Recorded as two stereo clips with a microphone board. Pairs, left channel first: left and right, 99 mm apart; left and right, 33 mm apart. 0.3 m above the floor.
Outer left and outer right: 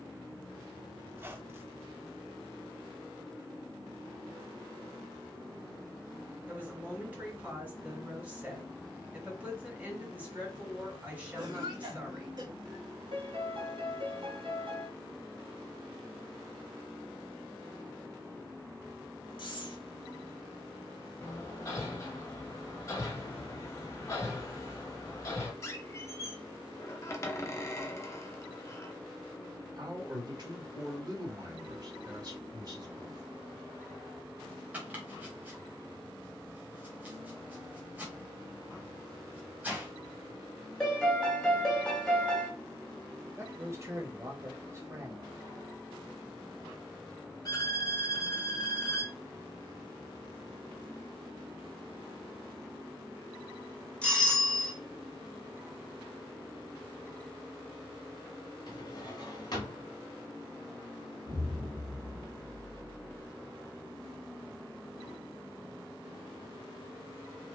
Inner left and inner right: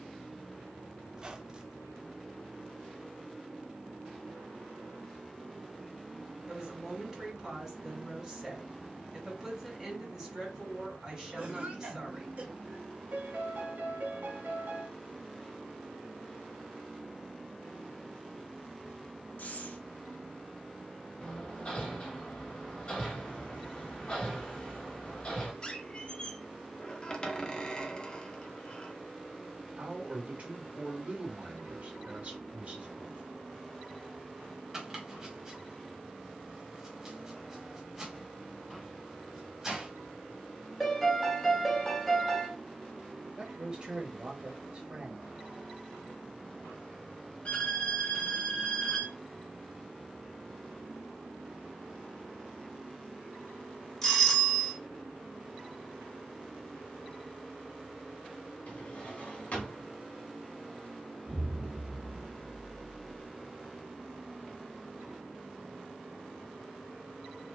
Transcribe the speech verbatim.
There was a momentary pause, then Rose said, "If it puts an end to this dreadful war, I shall not be sorry." "How are the two poor little miners?" asked Missus Wolf. Turn walk up the spring.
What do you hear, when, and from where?
1.1 s a squeak: 25° right (ahead or behind), 0.6 m
6.5 s a woman speaking: 15° right (ahead or behind), 2.5 m
11.4 s a cough: 50° right (ahead or behind), 2 m
13.1 s a piano: 75° right (ahead or behind), 0.8 m
19.4 s breathing: 55° left (ahead or behind), 0.7 m
21.2 s hammering: 35° left (ahead or behind), 1.5 m
25.6 s a squeak: 30° left (ahead or behind), 0.7 m
29.8 s a man speaking: 50° right (ahead or behind), 2.5 m
34.7 s chopping: 20° right (ahead or behind), 1.2 m
40.8 s a piano: 10° left (ahead or behind), 1.2 m
43.4 s a man speaking: 30° right (ahead or behind), 1.0 m
47.5 s a violin: 40° left (ahead or behind), 1.2 m
54.0 s a doorbell: 10° left (ahead or behind), 2.5 m
58.7 s a drawer: 45° left (ahead or behind), 1.4 m
61.2 s an explosion: 50° right (ahead or behind), 2.0 m